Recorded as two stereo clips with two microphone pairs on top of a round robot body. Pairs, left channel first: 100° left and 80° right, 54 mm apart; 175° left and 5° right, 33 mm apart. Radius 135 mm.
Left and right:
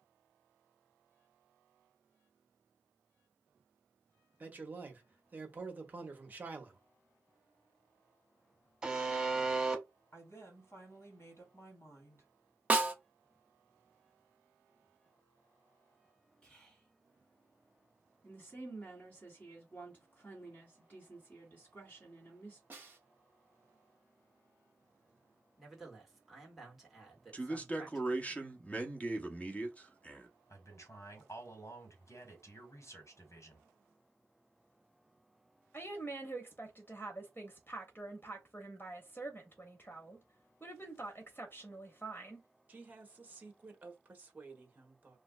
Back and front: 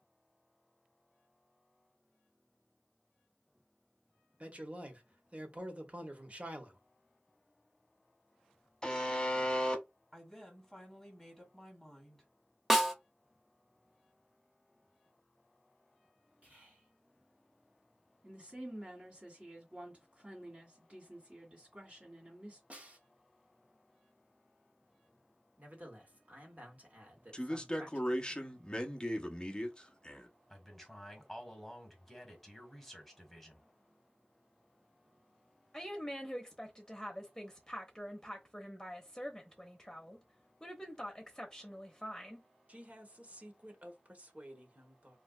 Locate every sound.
4.4 s a man speaking: 40° right, 1.2 m
8.8 s a buzzer: 140° right, 1.3 m
10.1 s a woman speaking: 90° left, 1.8 m
12.7 s a snare drum: 85° right, 1.0 m
16.4 s whispering: 20° left, 2.5 m
18.2 s a woman speaking: 40° left, 1.9 m
22.7 s a snare drum: 35° right, 1.4 m
25.6 s a man speaking: straight ahead, 1.7 m
27.3 s a man speaking: 150° left, 1.1 m
30.5 s a man speaking: 85° left, 1.5 m
35.7 s a woman speaking: 110° left, 1.1 m
42.7 s a woman speaking: 30° right, 1.3 m